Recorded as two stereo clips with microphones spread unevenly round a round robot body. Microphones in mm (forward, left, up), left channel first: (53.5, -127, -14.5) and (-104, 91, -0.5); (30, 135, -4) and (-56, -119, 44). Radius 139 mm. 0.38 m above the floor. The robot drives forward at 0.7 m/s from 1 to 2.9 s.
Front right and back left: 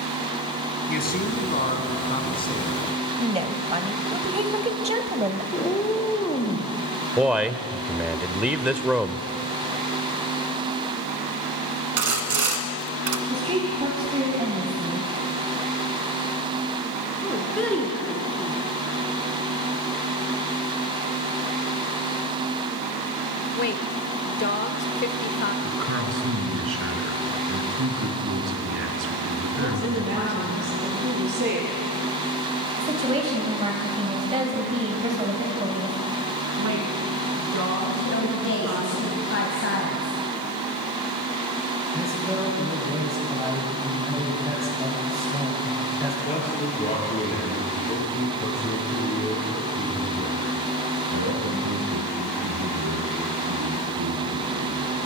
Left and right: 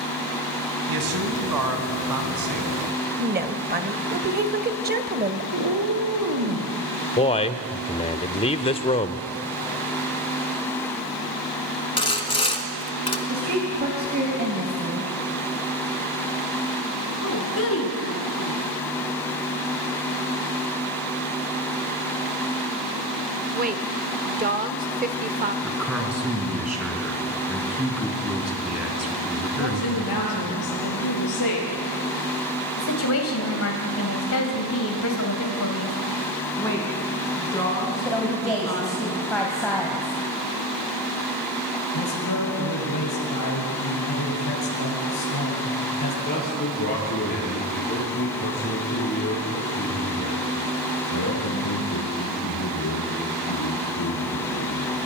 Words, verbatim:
You assume you are not the same? No, Bunny. You behave like a gentleman. Ooh. Boy, commanded, leave this room. The street corkscrewed endlessly. Oh, goody! Wait, dogs fifty-five. What's in the mountains? We'll see. Situation in my opinion does indeed bristle with difficulties. Wait, dogs? So the gates will signify silence. This is all the gates of life and many pets of the snow. That's just the rock to it. Every person in the world is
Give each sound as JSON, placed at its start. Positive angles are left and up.
{"t": 0.9, "sound": "a man speaking", "azimuth_deg": -110, "distance_m": 3.0}
{"t": 3.2, "sound": "a woman speaking", "azimuth_deg": -170, "distance_m": 1.6}
{"t": 5.5, "sound": "a cat meowing", "azimuth_deg": -130, "distance_m": 3.5}
{"t": 7.2, "sound": "a man speaking", "azimuth_deg": 40, "distance_m": 0.9}
{"t": 12.0, "sound": "sawing", "azimuth_deg": 145, "distance_m": 1.9}
{"t": 13.3, "sound": "a woman speaking", "azimuth_deg": -165, "distance_m": 2.5}
{"t": 17.2, "sound": "a woman speaking", "azimuth_deg": 30, "distance_m": 4.5}
{"t": 23.5, "sound": "a woman speaking", "azimuth_deg": -55, "distance_m": 1.2}
{"t": 25.6, "sound": "a man speaking", "azimuth_deg": 165, "distance_m": 4.0}
{"t": 29.6, "sound": "a woman speaking", "azimuth_deg": 70, "distance_m": 9.5}
{"t": 32.8, "sound": "a woman speaking", "azimuth_deg": 60, "distance_m": 2.5}
{"t": 36.6, "sound": "a woman speaking", "azimuth_deg": 150, "distance_m": 4.5}
{"t": 37.9, "sound": "a woman speaking", "azimuth_deg": -15, "distance_m": 3.0}
{"t": 41.9, "sound": "a man speaking", "azimuth_deg": 45, "distance_m": 8.0}
{"t": 46.2, "sound": "a man speaking", "azimuth_deg": 15, "distance_m": 7.5}
{"t": 51.1, "sound": "a man speaking", "azimuth_deg": 100, "distance_m": 5.0}